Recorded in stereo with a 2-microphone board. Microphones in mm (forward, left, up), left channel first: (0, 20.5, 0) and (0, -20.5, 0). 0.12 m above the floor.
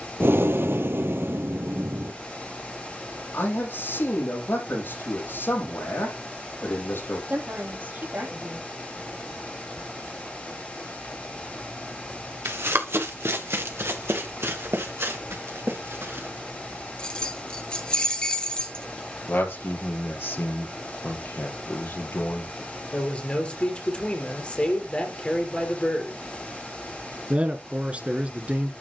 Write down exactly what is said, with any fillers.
I have seen a reference to it somewhere, but in Mister Sometimes keep that with you. Last evening that scene from camp, it was a joy. There was no speech between them, save that carried by the bird. Then, of course, there is the danger.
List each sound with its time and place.
0.2 s breathing: 70° right (ahead or behind), 1.1 m
3.3 s a man speaking: 70° left (ahead or behind), 5.5 m
7.3 s a woman speaking: 50° right (ahead or behind), 3.5 m
12.4 s running footsteps: 75° right (ahead or behind), 1.6 m; by 16.3 s 85° right, 3.5 m
17.0 s keys jangling: 25° left (ahead or behind), 1.2 m
19.3 s a man speaking: 65° left (ahead or behind), 2.5 m
22.9 s a man speaking: 30° left (ahead or behind), 3 m
27.3 s a man speaking: 35° right (ahead or behind), 1.2 m